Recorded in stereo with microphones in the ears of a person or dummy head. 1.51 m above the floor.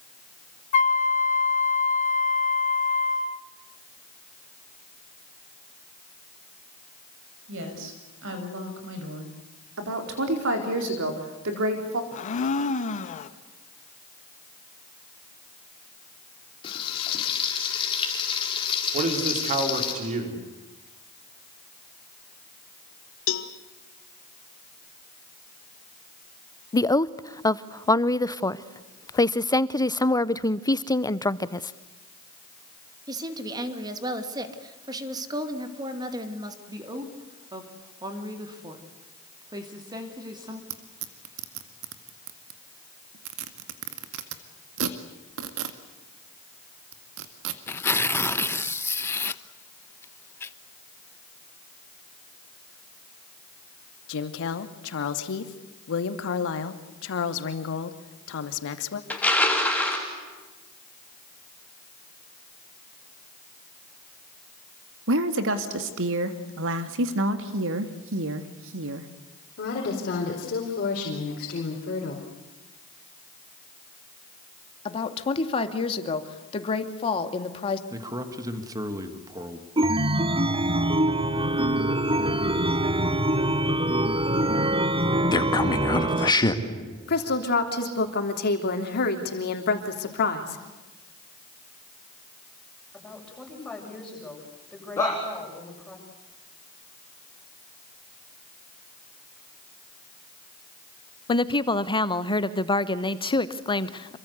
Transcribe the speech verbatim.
Yes, I will lock my door. About twenty-five years ago, the Great Fall... What is this cow worth to you? The oath of Henri the Fourth places sanctity somewhere between feasting and drunkenness. She seemed to be angry as well as sick, for she was scolding her poor mother in the most... The oath of Henri the Fourth places sanctity some... Jim Kell, Charles Heath, William Carlyle, Charles Ringgold, Thomas Maxwell. Where is Augustus, dear? Alas, he's not here, here, here. Herodotus found it still flourishing and extremely fertile. About twenty-five years ago, the Great Fall in the prize... They corrupted him thoroughly, the poor old... Out of the ship. Crystal dropped his book on the table and hurried to me in breathless surprise. About twenty-five years ago, the Great Fall in the prize... When the people of Hamel heard of the bargain, they too exclaimed,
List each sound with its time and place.
0.7 s a flute: 40° left (ahead or behind), 0.7 m
7.5 s a woman speaking: 70° right (ahead or behind), 7 m
9.8 s a woman speaking: 75° right (ahead or behind), 4.5 m
12.1 s a blender: 35° left (ahead or behind), 1.3 m
16.6 s frying: 35° left (ahead or behind), 4.5 m
18.9 s a man speaking: 45° right (ahead or behind), 5 m
23.3 s a cowbell: 80° left, 1.6 m
26.7 s a woman speaking: 15° left (ahead or behind), 0.7 m
33.1 s a woman speaking: 20° right (ahead or behind), 2.5 m
36.7 s a woman speaking: 25° right (ahead or behind), 2.5 m
40.7 s tearing paper: 75° right (ahead or behind), 1.9 m
47.7 s tearing paper: 20° left (ahead or behind), 0.9 m
54.1 s a woman speaking: 75° left (ahead or behind), 2.5 m
59.1 s crushing: 5° left (ahead or behind), 3 m
65.1 s a woman speaking: 75° right (ahead or behind), 2 m
69.6 s a woman speaking: 60° left (ahead or behind), 4.5 m
74.8 s a woman speaking: 35° left (ahead or behind), 2 m
77.9 s a man speaking: 15° right (ahead or behind), 2 m
79.8 s a chime: 30° right (ahead or behind), 0.9 m
85.3 s a man speaking: 20° left (ahead or behind), 1.8 m
87.1 s a woman speaking: 55° left (ahead or behind), 3 m
92.9 s a woman speaking: centre (ahead or behind), 7.5 m
95.0 s a shout: 15° left (ahead or behind), 3.5 m
101.3 s a woman speaking: 20° left (ahead or behind), 1.1 m